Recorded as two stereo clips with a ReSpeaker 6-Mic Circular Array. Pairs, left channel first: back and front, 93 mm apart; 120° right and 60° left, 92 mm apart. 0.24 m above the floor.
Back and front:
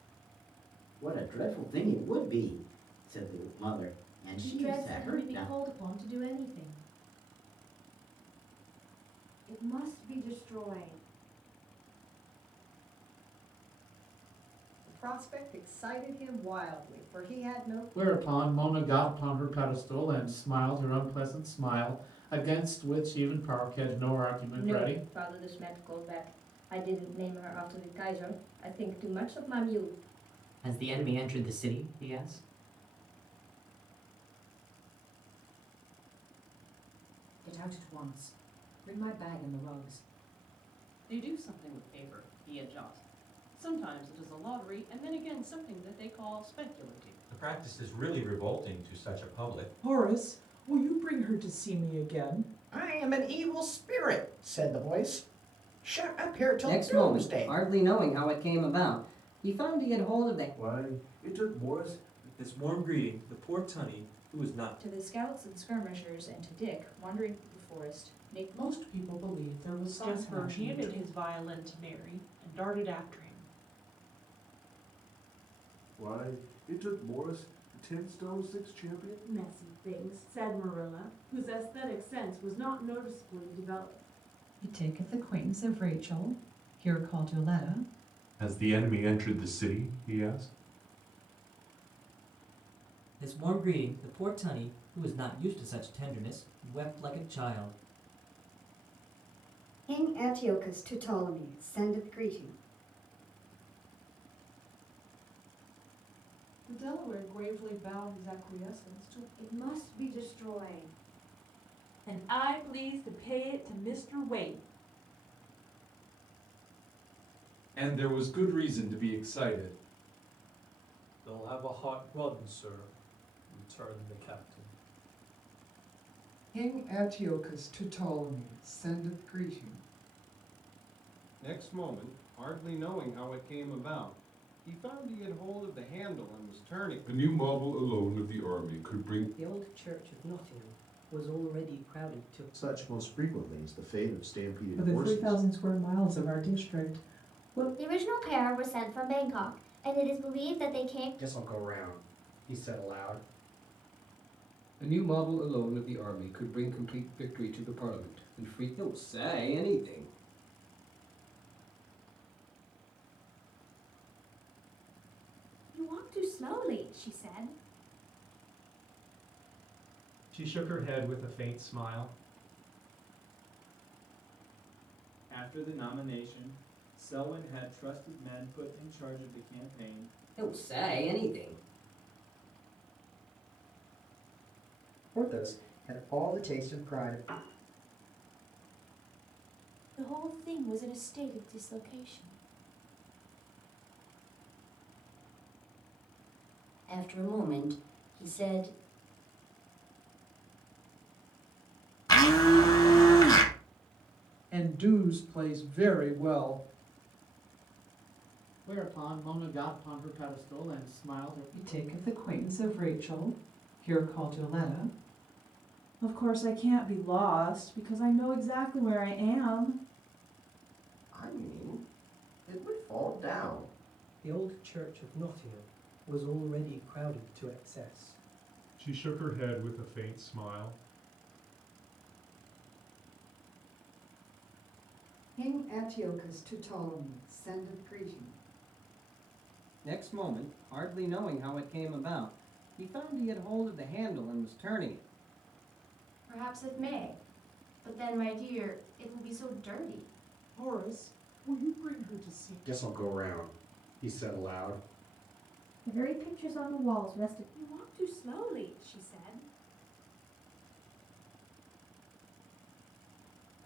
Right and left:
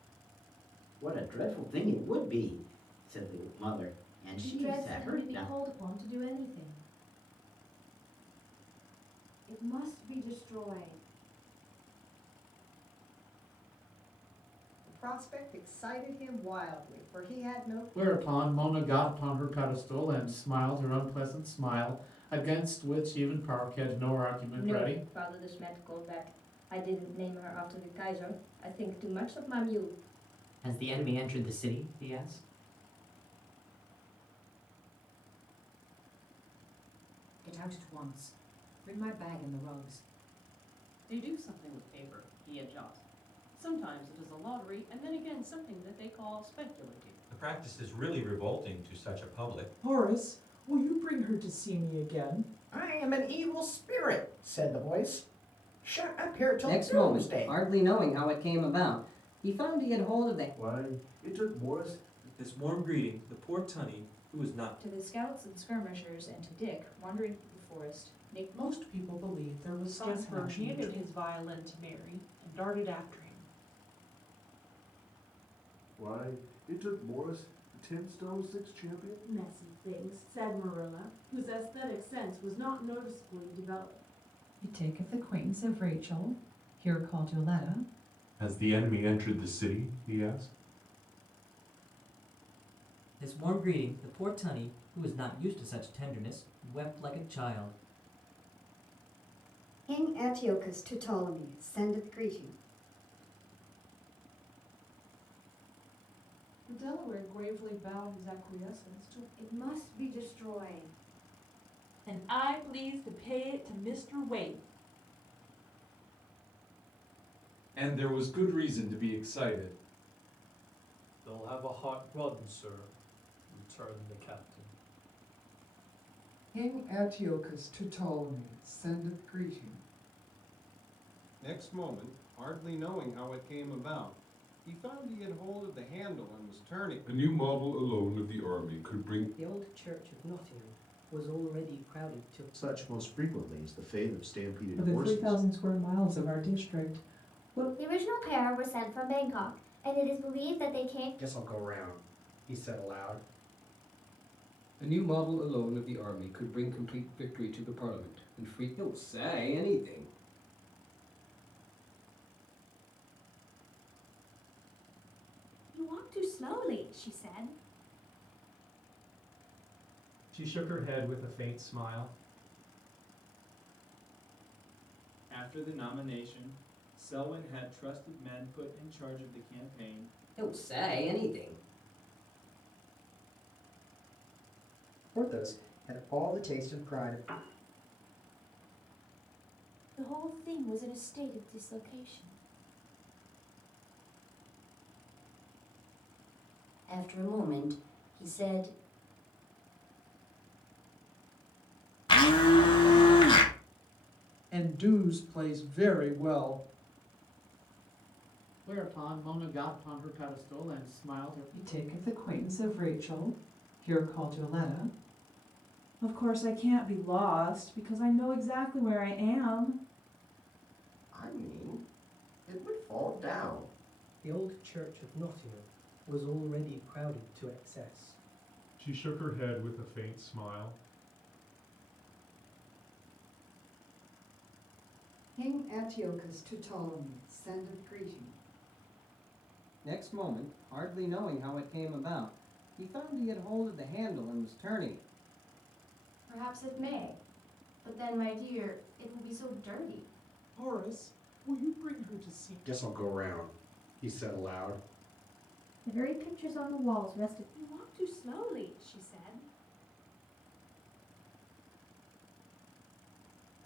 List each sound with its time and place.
1.0 s a man speaking: 160° left, 2 m
4.4 s a woman speaking: 80° left, 1.5 m
9.5 s a woman speaking: 65° left, 1.7 m
14.9 s a woman speaking: 55° right, 1.1 m
17.9 s a man speaking: 175° left, 2.5 m
24.6 s a woman speaking: 55° right, 1.1 m
30.6 s a man speaking: 65° right, 1.1 m
37.4 s a woman speaking: 150° left, 2 m
41.1 s a woman speaking: 135° right, 1.0 m
47.3 s a man speaking: 155° left, 2.5 m
49.8 s a woman speaking: 65° left, 1.2 m
52.7 s a man speaking: 80° right, 1.0 m
56.6 s a man speaking: 165° right, 1.8 m
60.6 s a man speaking: straight behind, 1.7 m
62.4 s a man speaking: 165° left, 1.8 m
64.8 s a woman speaking: 70° right, 1.1 m
68.5 s a woman speaking: 160° left, 2.5 m
70.0 s a woman speaking: 120° right, 1.4 m
76.0 s a man speaking: 120° left, 1.3 m
79.2 s a woman speaking: 60° left, 1.8 m
84.6 s a woman speaking: 65° left, 1.0 m
88.4 s a man speaking: 95° left, 1.3 m
93.2 s a man speaking: 35° right, 1.2 m
99.9 s a woman speaking: 175° right, 1.3 m
106.7 s a woman speaking: 150° right, 1.1 m
109.4 s a woman speaking: 175° left, 2.5 m
112.1 s a woman speaking: 135° left, 1.9 m
117.8 s a man speaking: 125° left, 1.4 m
121.2 s a man speaking: straight behind, 1.7 m
126.5 s a woman speaking: 100° left, 1.6 m
131.4 s a man speaking: 150° left, 1.0 m
137.1 s a man speaking: 170° right, 1.6 m
139.4 s a man speaking: 165° left, 0.9 m
142.5 s a man speaking: 160° left, 1.6 m
144.8 s a woman speaking: 115° left, 1.3 m
147.8 s a woman speaking: 105° right, 1.0 m
151.2 s a man speaking: 170° left, 2.5 m
154.8 s a man speaking: 155° left, 0.9 m
158.8 s a man speaking: 165° right, 1.8 m
165.7 s a woman speaking: 45° right, 1.0 m
170.3 s a man speaking: 70° left, 2.0 m
175.3 s a man speaking: 140° left, 1.5 m
180.4 s a man speaking: 165° left, 1.6 m
185.2 s a man speaking: 135° right, 1.4 m
187.3 s a piano: 145° left, 1.9 m
190.0 s a woman speaking: 85° right, 1.2 m
196.9 s a woman speaking: 135° right, 1.1 m
202.1 s a blender: 140° right, 0.5 m
204.5 s a woman speaking: 30° right, 0.9 m
208.7 s a man speaking: 155° left, 1.9 m
211.5 s a woman speaking: 135° right, 1.6 m
216.0 s a woman speaking: 160° right, 1.9 m
221.1 s a man speaking: 170° left, 1.5 m
224.2 s a man speaking: 10° left, 1.0 m
228.8 s a man speaking: 80° right, 1.6 m
235.4 s a woman speaking: 130° left, 1.6 m
239.8 s a man speaking: 50° left, 1.2 m
246.3 s a woman speaking: 90° left, 1.5 m
250.6 s a woman speaking: 160° left, 1.9 m
252.7 s a man speaking: 170° left, 2.5 m
255.9 s a woman speaking: 150° right, 1.9 m
257.6 s a woman speaking: straight behind, 1.1 m